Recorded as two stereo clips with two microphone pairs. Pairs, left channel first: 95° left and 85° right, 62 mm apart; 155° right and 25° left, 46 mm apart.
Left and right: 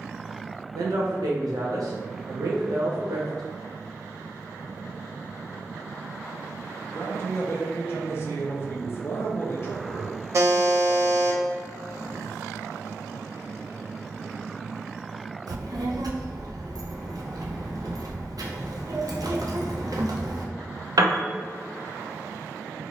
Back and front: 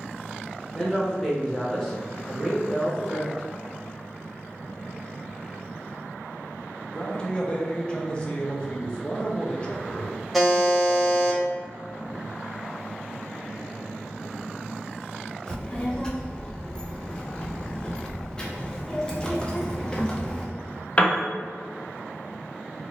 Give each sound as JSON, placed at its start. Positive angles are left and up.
{"t": 0.8, "sound": "a woman speaking", "azimuth_deg": -75, "distance_m": 0.9}
{"t": 6.8, "sound": "a man speaking", "azimuth_deg": 140, "distance_m": 0.7}
{"t": 10.3, "sound": "a buzzer", "azimuth_deg": -70, "distance_m": 0.8}
{"t": 15.5, "sound": "a child speaking", "azimuth_deg": -85, "distance_m": 0.7}
{"t": 21.0, "sound": "a piano", "azimuth_deg": -95, "distance_m": 0.6}